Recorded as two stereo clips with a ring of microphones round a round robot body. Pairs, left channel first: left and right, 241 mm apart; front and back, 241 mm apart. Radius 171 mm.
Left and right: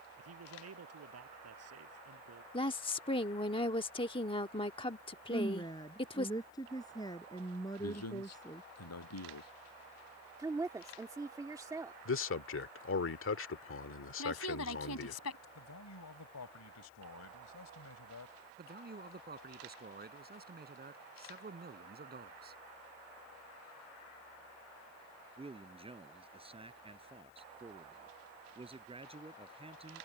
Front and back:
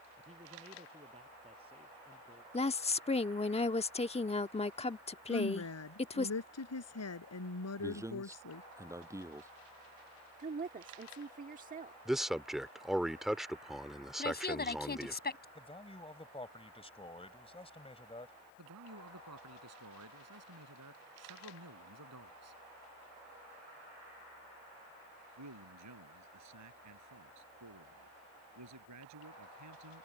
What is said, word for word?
Last spring, when I was taking out my cub to play, Conrad it was lifted his head and muttered visions hoarsely. And ideals. Come with us and see for yourself. This subject already touched upon in the sections I feel that I on the... Expect... The value of the property destroyed was estimated at... The value of the property destroyed was estimated at several millions of dollars. William Jones, the Sac and Fox forward, was a graduate of Hampton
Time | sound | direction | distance
0.2 | a man speaking | 105° right | ?
2.5 | a woman speaking | 40° left | ?
5.3 | a woman speaking | 10° left | ?
7.8 | a man speaking | 100° left | ?
10.4 | a woman speaking | 155° right | ?
12.1 | a man speaking | 90° left | ?
14.2 | a woman speaking | 50° left | ?
15.6 | a man speaking | 65° left | ?
18.6 | a man speaking | 140° right | ?
25.4 | a man speaking | 155° right | ?